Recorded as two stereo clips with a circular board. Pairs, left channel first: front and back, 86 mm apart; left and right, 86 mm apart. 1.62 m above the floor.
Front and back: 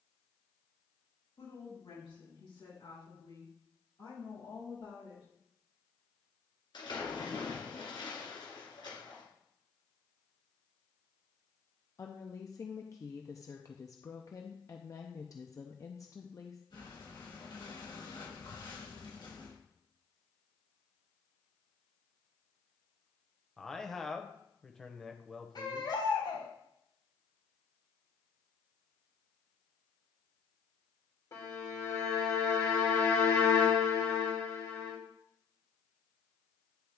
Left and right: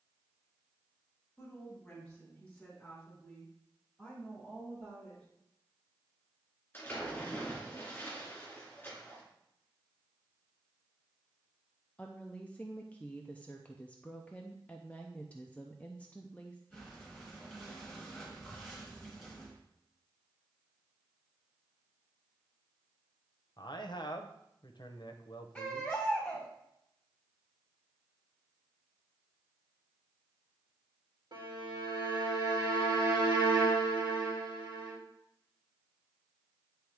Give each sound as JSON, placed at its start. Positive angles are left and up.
{"t": 1.4, "sound": "a woman speaking", "azimuth_deg": 15, "distance_m": 2.0}
{"t": 6.7, "sound": "a splash", "azimuth_deg": 20, "distance_m": 2.5}
{"t": 12.0, "sound": "a woman speaking", "azimuth_deg": 25, "distance_m": 0.5}
{"t": 16.7, "sound": "breathing", "azimuth_deg": 5, "distance_m": 4.0}
{"t": 23.6, "sound": "a man speaking", "azimuth_deg": 85, "distance_m": 0.8}
{"t": 25.6, "sound": "a baby crying", "azimuth_deg": 10, "distance_m": 3.0}
{"t": 31.3, "sound": "a violin", "azimuth_deg": -55, "distance_m": 2.5}